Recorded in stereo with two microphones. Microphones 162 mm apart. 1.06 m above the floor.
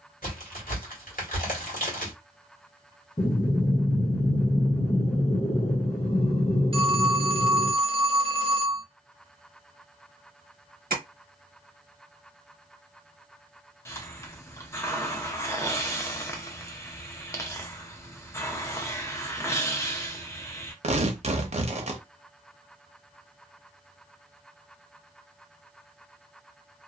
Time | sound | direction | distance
0.2 | a crack | 70° left (ahead or behind) | 1.7 m
3.2 | breathing | 40° left (ahead or behind) | 0.6 m
6.7 | a phone ringing | 35° right (ahead or behind) | 0.9 m
10.9 | tapping | 65° right (ahead or behind) | 1.0 m
13.8 | a hiss | 15° left (ahead or behind) | 0.6 m
20.8 | tearing paper | 45° right (ahead or behind) | 0.7 m